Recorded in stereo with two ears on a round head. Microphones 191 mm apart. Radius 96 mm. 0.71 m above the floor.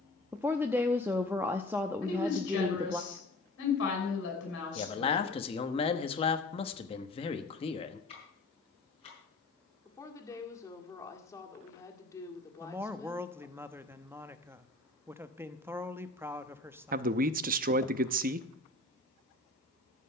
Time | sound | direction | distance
0.3 | a woman speaking | 10° right (ahead or behind) | 0.6 m
2.0 | a woman speaking | 60° left (ahead or behind) | 6.5 m
4.8 | a man speaking | 25° left (ahead or behind) | 1.0 m
8.1 | ticking | 30° left (ahead or behind) | 6 m
9.8 | a woman speaking | 15° left (ahead or behind) | 2.0 m
12.6 | a man speaking | 10° right (ahead or behind) | 0.7 m
16.9 | a man speaking | 40° right (ahead or behind) | 0.6 m